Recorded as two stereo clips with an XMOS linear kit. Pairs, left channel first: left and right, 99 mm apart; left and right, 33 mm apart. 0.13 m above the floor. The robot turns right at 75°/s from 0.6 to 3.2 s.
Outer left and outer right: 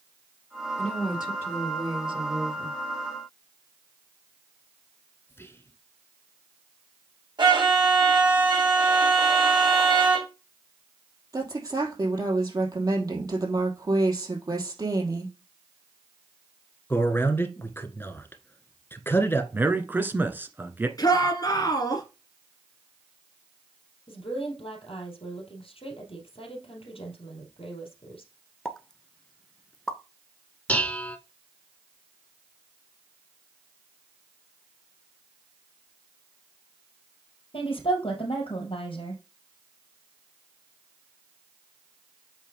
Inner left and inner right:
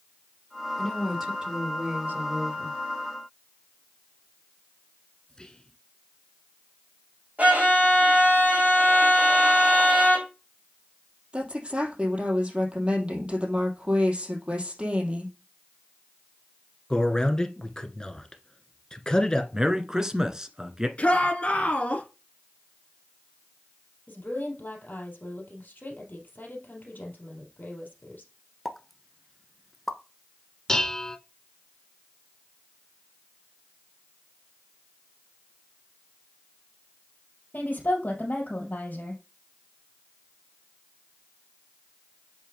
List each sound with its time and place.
0.8 s a woman speaking: 155° left, 3 m; by 2.8 s 55° right, 3 m
5.3 s whispering: 25° left (ahead or behind), 1.1 m
7.4 s a violin: 50° right (ahead or behind), 5 m
11.3 s a woman speaking: 35° right (ahead or behind), 3.5 m
16.9 s a man speaking: 25° left (ahead or behind), 1.5 m
19.5 s a man speaking: 20° right (ahead or behind), 1.3 m
21.0 s a shout: 40° left (ahead or behind), 1.6 m
24.1 s a woman speaking: 65° left (ahead or behind), 3 m
28.6 s a pop: 5° left (ahead or behind), 0.7 m
30.7 s dishes clattering: 15° left (ahead or behind), 0.7 m
37.5 s a woman speaking: 60° left (ahead or behind), 3 m